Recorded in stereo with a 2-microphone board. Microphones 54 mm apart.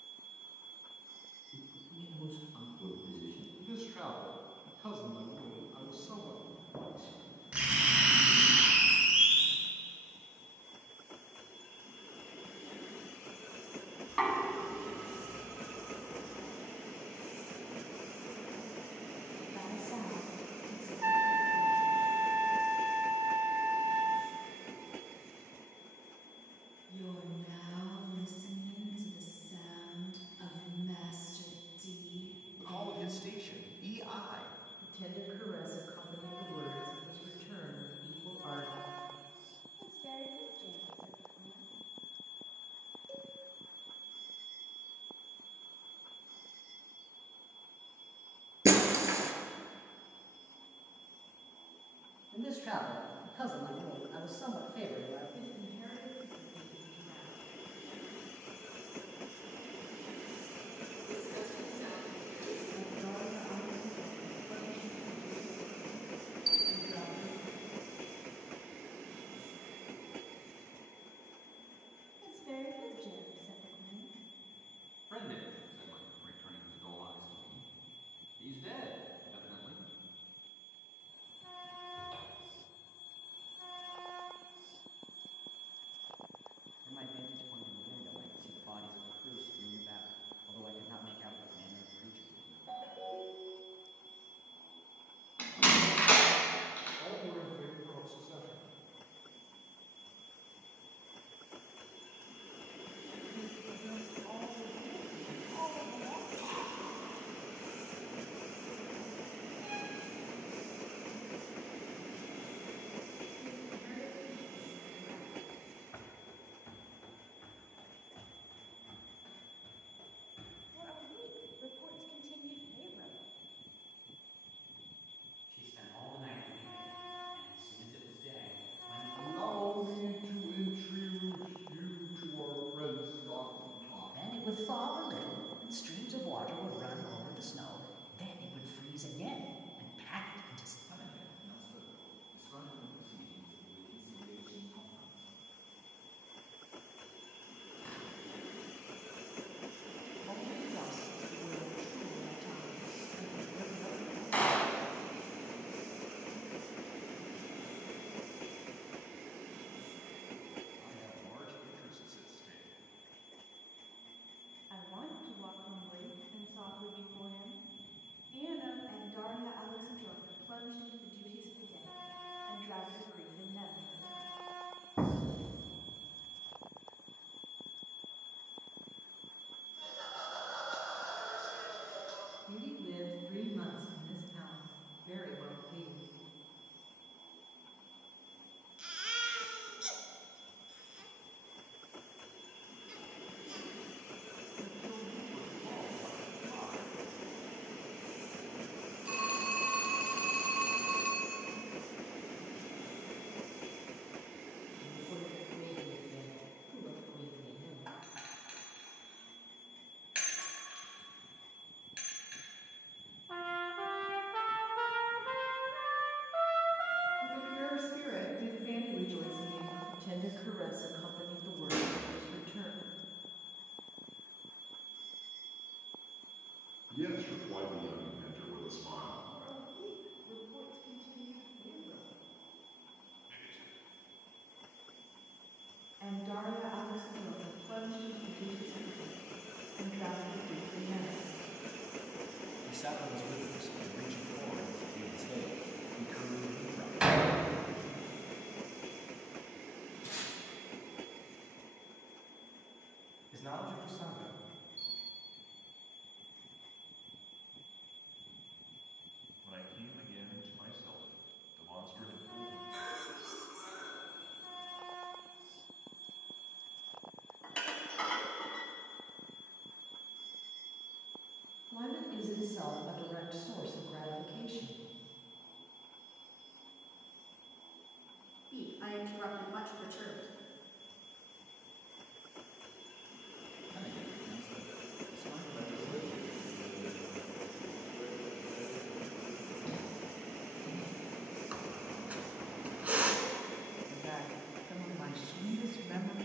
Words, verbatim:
It put me in the most awkward position. This travel, because of my wound, I was somewhat Para sa You're now listening to the sound of Master D. The call of his station, E I. The tender caress accompanying the words of his return with equal ardor. That's very good, James, said the queen. In this travel, because of my wound, I was somewhat favored by his inherited faculty to dramatic. That's very good, Jim, said the queen. Brendan, said Montgomery, turning his dull eyes to me. He's dead, evidently. From my vantage point in the window, I could see the bodies of the crew strewn about, although I could not make out what manner of creatures they were. All were in fatal prompt succession. You've traversed all the world and all of the laws. His inherited faculty to act. For a week, reports continued favorable. She spent all the night weeping, and as soon as it was day, when... Allow me to introduce you to our friends the Autumn. Then it would thaw a little, and streams of water would run over the snow. Then it would freeze again, and pack it into... Cunningham, Master, describe the proceedings of the Reconciliation Conference. Only thus is the world true at times, and from every other point. I have large interests at stake. I wanted to walk humbly and softly before him. Anna and Daria Alexandrovna plunged into the duties of the day and drowned her grief in them for a time. Beauty lived three months in this town, very well pleased. Until we were called like a fly. He reported the equation he had finished, who looked uneasy at him. With a pure spirit did Fanny rejoice in him. The tender caress accompanied the words of his return. Yes, replied the young inventor with a smile. For a week, reports continued favorable. Negative. And Daria Alexandrovna plunged into the duties of the day and drowned her grief in them for a time. He sat on his withers, and reaching forward with Hagen's hay, he careered in front. Is knowledge of Usanga? When I came again to myself, the monster had pulled him. Climate is itself a direct source of gratification. Speak, I interrupted, much perturbed. Cunningham, Master, describe the proceedings of the faculty. In fact, some of my sweetest memories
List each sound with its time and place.
1.5 s a man speaking: 45° left (ahead or behind), 1.9 m
3.5 s a man speaking: 15° right (ahead or behind), 1.4 m
5.4 s writing: 20° right (ahead or behind), 3 m
14.1 s knocking: 5° left (ahead or behind), 0.9 m
19.5 s a woman speaking: 20° left (ahead or behind), 1.1 m
21.0 s a trumpet: 50° right (ahead or behind), 0.5 m
26.9 s a woman speaking: 65° left (ahead or behind), 3 m
32.6 s a man speaking: 5° right (ahead or behind), 1.1 m
34.8 s a woman speaking: 45° left (ahead or behind), 2 m
39.8 s a woman speaking: 10° left (ahead or behind), 1.6 m
43.1 s a cowbell: 15° right (ahead or behind), 0.9 m
48.6 s breaking glass: 75° right (ahead or behind), 0.8 m
52.3 s a man speaking: 10° right (ahead or behind), 1.0 m
55.3 s a woman speaking: 20° right (ahead or behind), 2.5 m
61.1 s crumpling: 60° right (ahead or behind), 2.5 m
62.7 s a woman speaking: 10° left (ahead or behind), 3 m
66.5 s a bell: 5° right (ahead or behind), 0.6 m
72.2 s a woman speaking: 15° right (ahead or behind), 1.3 m
75.1 s a man speaking: 40° left (ahead or behind), 1.6 m
82.0 s a cupboard door: 10° right (ahead or behind), 3 m
86.8 s a man speaking: 25° right (ahead or behind), 1.1 m
92.7 s a ringtone: 60° right (ahead or behind), 2.5 m
95.4 s a door slam: 35° left (ahead or behind), 1.5 m
97.0 s a man speaking: 15° left (ahead or behind), 3.5 m
103.2 s a woman speaking: 20° right (ahead or behind), 1.1 m
106.3 s a splash: 65° right (ahead or behind), 1.6 m
109.6 s a violin: 25° right (ahead or behind), 2 m
113.4 s a woman speaking: 30° right (ahead or behind), 2.5 m
115.5 s running footsteps: 50° left (ahead or behind), 0.6 m
120.7 s a woman speaking: 10° right (ahead or behind), 1.0 m
125.5 s a man speaking: 10° left (ahead or behind), 1.8 m
129.2 s a man speaking: 30° left (ahead or behind), 1.9 m
134.1 s a man speaking: 5° left (ahead or behind), 1.1 m
140.8 s a man speaking: 45° right (ahead or behind), 2.5 m
147.8 s tearing paper: 35° left (ahead or behind), 1.6 m
150.3 s a woman speaking: centre (ahead or behind), 1.0 m
154.3 s a gunshot: 30° left (ahead or behind), 0.8 m
160.8 s a man speaking: 10° right (ahead or behind), 1.3 m
164.7 s a woman speaking: 40° right (ahead or behind), 1.2 m
168.9 s a woman speaking: 40° left (ahead or behind), 1.4 m
175.0 s an explosion: 25° left (ahead or behind), 0.5 m
179.8 s laughter: 5° left (ahead or behind), 3 m
182.5 s a woman speaking: 15° right (ahead or behind), 2 m
188.8 s a baby crying: 20° right (ahead or behind), 0.8 m
194.6 s a man speaking: 35° right (ahead or behind), 1.2 m
199.1 s a phone ringing: 25° right (ahead or behind), 1.1 m
204.8 s a woman speaking: 35° left (ahead or behind), 1.7 m
207.9 s a doorbell: 20° right (ahead or behind), 1.4 m
213.3 s a trumpet: 5° left (ahead or behind), 1.1 m
217.2 s a woman speaking: 50° left (ahead or behind), 2.5 m
219.9 s a woman speaking: 35° right (ahead or behind), 1.2 m
221.7 s a gunshot: 45° right (ahead or behind), 2.5 m
226.9 s a man speaking: 60° right (ahead or behind), 2.5 m
229.3 s a woman speaking: 65° right (ahead or behind), 3 m
233.3 s a man speaking: 30° right (ahead or behind), 1.6 m
236.0 s a woman speaking: 25° right (ahead or behind), 1.9 m
242.7 s a man speaking: 5° right (ahead or behind), 1.0 m
247.0 s a door slam: 15° right (ahead or behind), 0.9 m
250.0 s tape being pulled: 65° left (ahead or behind), 2.5 m
253.3 s a man speaking: centre (ahead or behind), 1.6 m
254.8 s a bell: 55° left (ahead or behind), 1.4 m
259.4 s a man speaking: 25° right (ahead or behind), 1.2 m
262.7 s a cough: 5° right (ahead or behind), 2 m
267.4 s dishes clattering: 20° left (ahead or behind), 1.2 m
271.7 s a woman speaking: 15° left (ahead or behind), 1.5 m
278.5 s a woman speaking: 45° left (ahead or behind), 2.5 m
283.7 s a man speaking: centre (ahead or behind), 1.0 m
285.5 s a man speaking: 20° left (ahead or behind), 2 m
289.6 s footsteps: 25° left (ahead or behind), 3.5 m; by 290.9 s 20° left (ahead or behind), 4 m
291.5 s a squeak: 30° right (ahead or behind), 0.7 m
293.9 s a woman speaking: 20° right (ahead or behind), 1.1 m